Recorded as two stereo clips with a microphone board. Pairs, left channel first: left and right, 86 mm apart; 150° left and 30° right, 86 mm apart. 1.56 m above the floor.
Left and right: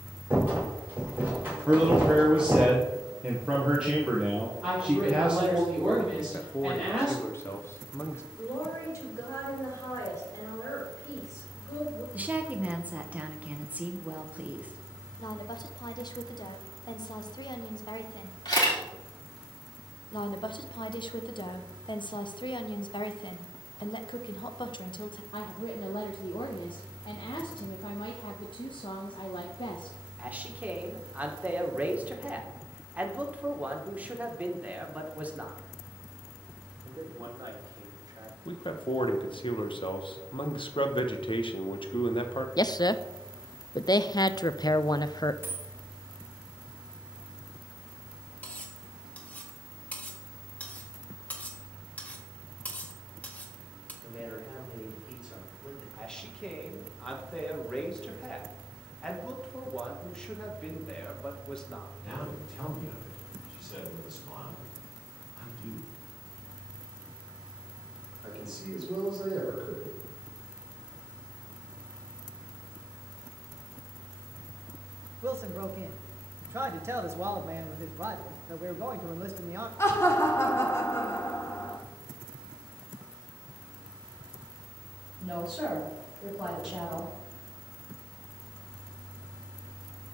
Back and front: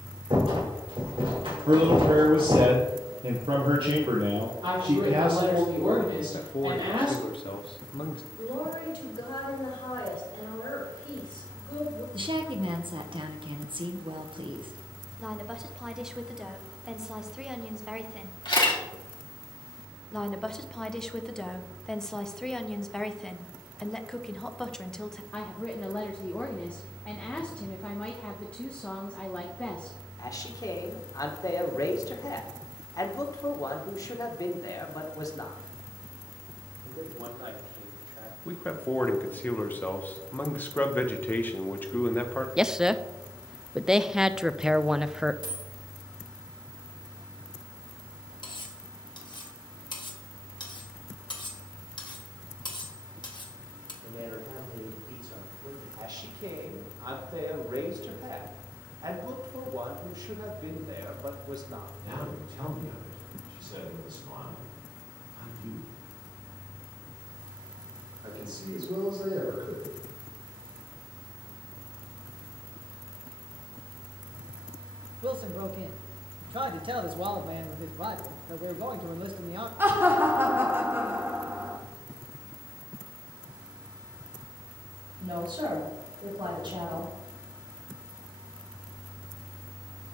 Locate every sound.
0.3 s a rattle: 20° right, 5.5 m
1.7 s a man speaking: 10° right, 1.7 m
4.6 s a woman speaking: 5° right, 5.5 m
6.2 s a man speaking: 150° left, 1.0 m
8.3 s a woman speaking: 145° left, 4.5 m
12.1 s a woman speaking: 15° right, 1.2 m
15.2 s a woman speaking: 55° left, 1.2 m
18.4 s a camera shutter: 130° left, 3.5 m
20.1 s a woman speaking: 65° left, 1.0 m
25.3 s a woman speaking: 80° left, 1.3 m
30.2 s a man speaking: 165° right, 1.6 m
36.9 s a man speaking: 50° right, 2 m
38.5 s a man speaking: 80° left, 1.2 m
42.6 s a man speaking: 55° left, 0.6 m
45.4 s a dropped coin: 30° right, 2 m
48.4 s cutlery clinking: 160° left, 1.6 m
54.0 s a man speaking: 10° right, 4 m
56.0 s a man speaking: 10° left, 2 m
62.0 s a man speaking: straight ahead, 6 m
68.2 s a man speaking: 5° right, 4 m
75.2 s a man speaking: 30° right, 1.2 m
79.8 s laughter: 35° left, 1.0 m
85.2 s a woman speaking: 5° right, 5.5 m